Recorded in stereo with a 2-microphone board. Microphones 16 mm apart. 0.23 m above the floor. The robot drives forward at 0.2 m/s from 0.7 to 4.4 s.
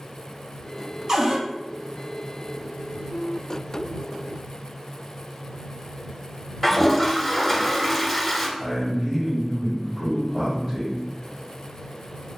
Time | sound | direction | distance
1.1 | a cupboard door | 35° right (ahead or behind) | 0.8 m
6.6 | a toilet flushing | centre (ahead or behind) | 0.6 m
8.6 | a man speaking | 5° right (ahead or behind) | 1.7 m